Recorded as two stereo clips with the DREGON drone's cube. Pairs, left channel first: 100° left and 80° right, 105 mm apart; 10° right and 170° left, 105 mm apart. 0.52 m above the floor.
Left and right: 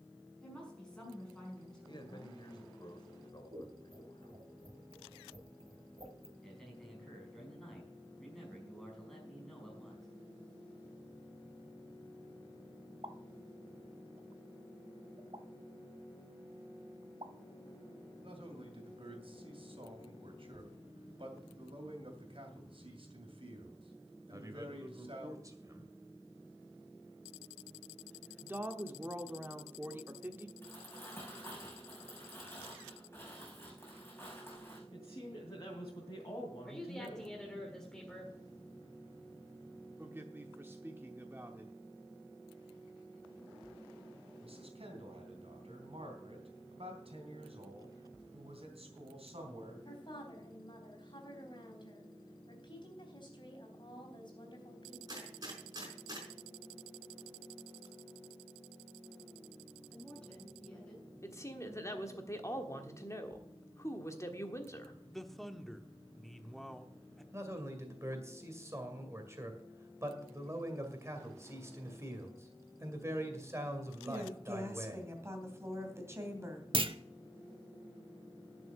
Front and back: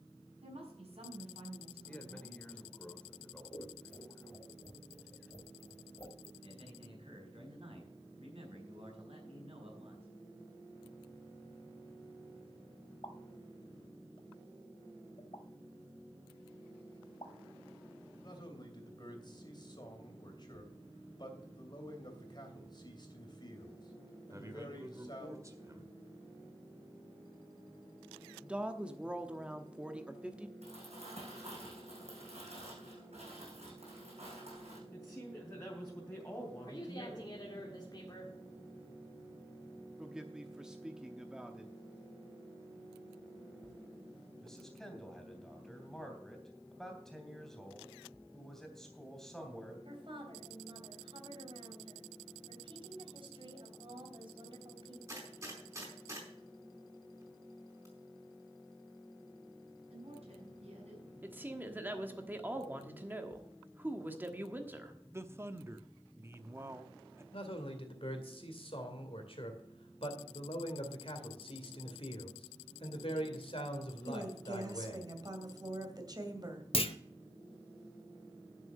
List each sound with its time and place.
0.4 s a woman speaking: 175° right, 5.5 m
1.9 s a man speaking: 65° left, 2 m
3.5 s scissors: 65° right, 1.5 m
6.4 s a man speaking: 175° right, 5 m
13.0 s a pop: 50° right, 1.0 m
18.2 s a man speaking: 55° right, 2.5 m
24.3 s a man speaking: 130° right, 1.9 m
28.4 s a woman speaking: 120° right, 1.0 m
30.6 s crumpling: 170° left, 7 m
34.9 s a woman speaking: 55° left, 3 m
36.6 s a woman speaking: 20° left, 1.8 m
40.0 s a man speaking: 115° right, 0.9 m
44.4 s a man speaking: 95° right, 3 m
49.9 s a woman speaking: 140° left, 3.5 m
55.1 s a gunshot: 130° right, 4 m
59.9 s a woman speaking: straight behind, 6 m
61.2 s a woman speaking: 115° left, 1.3 m
65.1 s a man speaking: 175° right, 0.7 m
67.3 s a man speaking: 20° right, 2.5 m
74.0 s a woman speaking: 140° right, 2.5 m
76.7 s a clunk: 40° right, 0.7 m